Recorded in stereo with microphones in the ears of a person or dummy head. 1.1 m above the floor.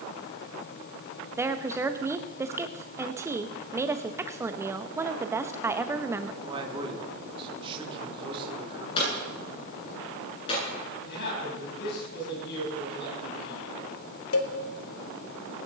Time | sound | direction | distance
1.4 | a woman speaking | 15° right (ahead or behind) | 1.0 m
6.4 | a man speaking | 25° right (ahead or behind) | 3 m
9.0 | hammering | 35° left (ahead or behind) | 9 m
11.0 | a man speaking | 65° left (ahead or behind) | 9.5 m
14.3 | a cowbell | 70° left (ahead or behind) | 1.1 m